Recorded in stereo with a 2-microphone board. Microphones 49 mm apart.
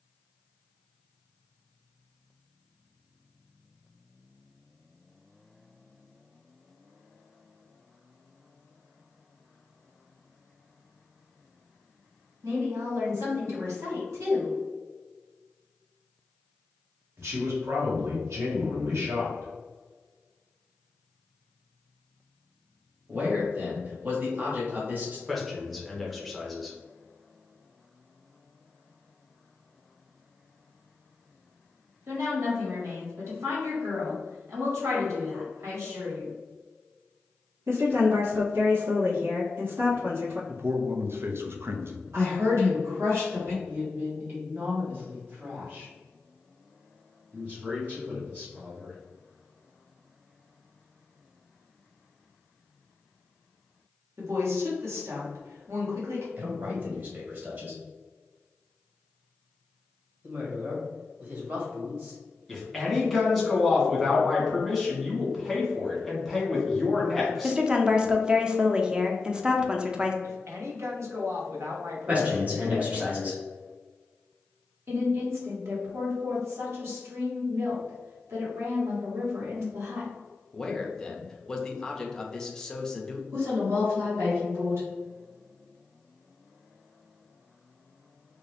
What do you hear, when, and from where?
12.4 s a woman speaking: 75° right (ahead or behind), 1.6 m
17.2 s a man speaking: 70° right (ahead or behind), 1.4 m
23.1 s a man speaking: 40° right (ahead or behind), 1.2 m
25.3 s a man speaking: centre (ahead or behind), 0.8 m
32.1 s a woman speaking: 75° right (ahead or behind), 1.9 m
37.7 s a woman speaking: 70° right (ahead or behind), 1.2 m
40.5 s a man speaking: 55° right (ahead or behind), 0.5 m
42.1 s a woman speaking: 80° right, 1.6 m
43.6 s a woman speaking: 40° right (ahead or behind), 1.7 m
47.3 s a man speaking: 35° right (ahead or behind), 1.1 m
54.2 s a woman speaking: 70° right (ahead or behind), 1.2 m
56.4 s a man speaking: 45° right (ahead or behind), 1.5 m
60.2 s a woman speaking: 45° right (ahead or behind), 1.5 m
62.5 s a man speaking: centre (ahead or behind), 1.3 m
67.4 s a woman speaking: 20° right (ahead or behind), 0.5 m
70.2 s a man speaking: 75° right (ahead or behind), 0.8 m
72.1 s a man speaking: 30° right (ahead or behind), 1.1 m
74.9 s a woman speaking: 65° right (ahead or behind), 1.4 m
80.5 s a man speaking: 15° left (ahead or behind), 0.6 m
83.3 s a woman speaking: 85° right, 1.4 m